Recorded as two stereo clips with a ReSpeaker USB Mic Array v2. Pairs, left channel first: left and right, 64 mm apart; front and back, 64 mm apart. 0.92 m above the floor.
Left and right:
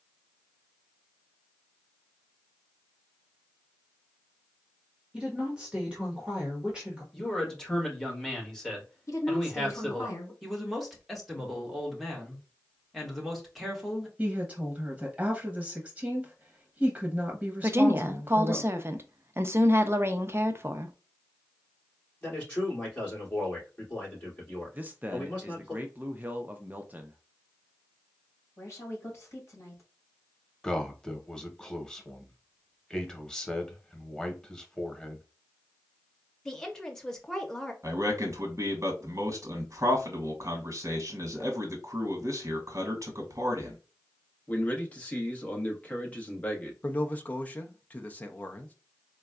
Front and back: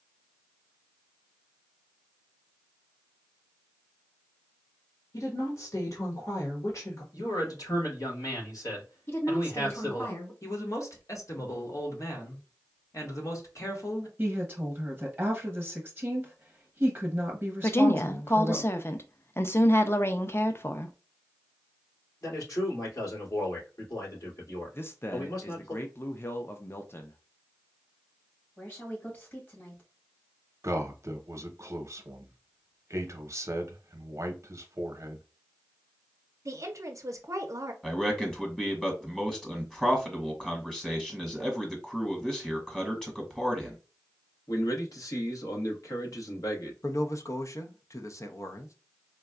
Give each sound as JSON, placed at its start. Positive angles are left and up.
{"t": 5.1, "sound": "a woman speaking", "azimuth_deg": -15, "distance_m": 1.2}
{"t": 7.1, "sound": "a man speaking", "azimuth_deg": 10, "distance_m": 1.6}
{"t": 9.1, "sound": "a woman speaking", "azimuth_deg": 50, "distance_m": 2.5}
{"t": 10.4, "sound": "a man speaking", "azimuth_deg": 0, "distance_m": 1.3}
{"t": 14.2, "sound": "a woman speaking", "azimuth_deg": -145, "distance_m": 0.8}
{"t": 17.6, "sound": "a woman speaking", "azimuth_deg": -45, "distance_m": 0.5}
{"t": 22.2, "sound": "a man speaking", "azimuth_deg": 30, "distance_m": 2.5}
{"t": 24.7, "sound": "a man speaking", "azimuth_deg": -35, "distance_m": 0.6}
{"t": 28.6, "sound": "a woman speaking", "azimuth_deg": 55, "distance_m": 1.8}
{"t": 30.6, "sound": "a man speaking", "azimuth_deg": 165, "distance_m": 0.8}
{"t": 36.5, "sound": "a woman speaking", "azimuth_deg": 170, "distance_m": 0.6}
{"t": 37.8, "sound": "a man speaking", "azimuth_deg": -80, "distance_m": 1.4}
{"t": 44.5, "sound": "a man speaking", "azimuth_deg": 25, "distance_m": 1.2}
{"t": 46.8, "sound": "a man speaking", "azimuth_deg": 30, "distance_m": 0.6}